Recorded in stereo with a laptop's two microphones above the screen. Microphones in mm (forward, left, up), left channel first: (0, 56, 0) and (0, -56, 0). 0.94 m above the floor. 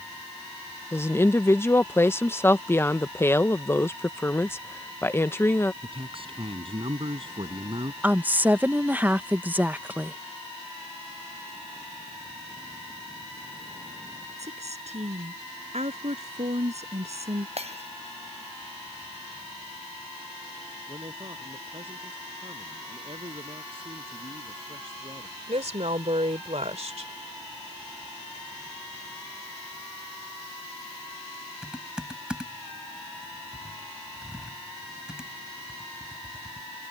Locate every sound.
0.9 s a woman speaking: 20° left (ahead or behind)
5.8 s a man speaking: 55° right (ahead or behind)
8.0 s a woman speaking: 15° right (ahead or behind)
14.4 s a woman speaking: 80° right
17.6 s breaking glass: 70° right (ahead or behind)
20.9 s a man speaking: 55° right (ahead or behind)
25.5 s a woman speaking: 75° right (ahead or behind)
31.6 s typing on a keyboard: 10° right (ahead or behind)